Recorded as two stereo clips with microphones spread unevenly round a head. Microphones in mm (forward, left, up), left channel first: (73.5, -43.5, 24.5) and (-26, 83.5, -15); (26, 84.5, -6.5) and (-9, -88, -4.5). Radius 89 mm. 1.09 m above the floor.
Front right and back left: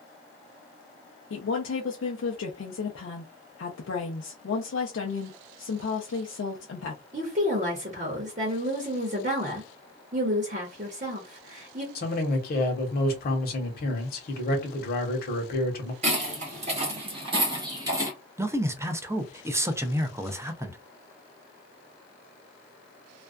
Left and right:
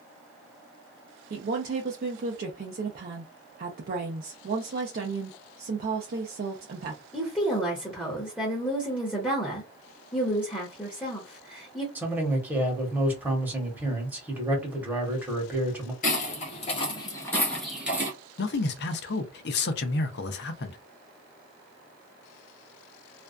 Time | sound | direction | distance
1.3 | a woman speaking | 70° right | 0.5 m
7.1 | a woman speaking | 165° left | 0.9 m
11.9 | a man speaking | 20° right | 1.0 m
16.0 | footsteps | 85° left | 1.4 m
18.4 | a man speaking | 65° left | 0.5 m